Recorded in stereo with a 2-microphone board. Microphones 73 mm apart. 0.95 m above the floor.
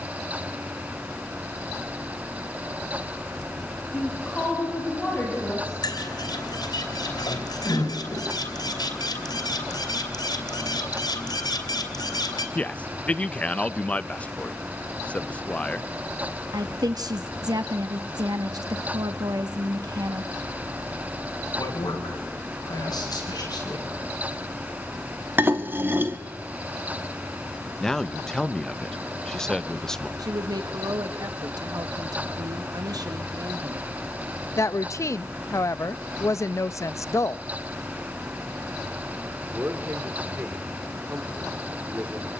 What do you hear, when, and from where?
3.9 s a woman speaking: 15° left (ahead or behind), 8 m
5.8 s a bird: 70° left (ahead or behind), 3 m
12.6 s a man speaking: 15° left (ahead or behind), 0.7 m
16.5 s a woman speaking: 65° right (ahead or behind), 1.8 m
21.6 s a man speaking: 60° left (ahead or behind), 9 m
25.4 s dishes clattering: 30° right (ahead or behind), 1.3 m
27.8 s a man speaking: 10° left (ahead or behind), 1.2 m
30.2 s a woman speaking: 60° right (ahead or behind), 1.6 m
34.6 s a woman speaking: 45° left (ahead or behind), 0.6 m
39.5 s a man speaking: 25° right (ahead or behind), 2.5 m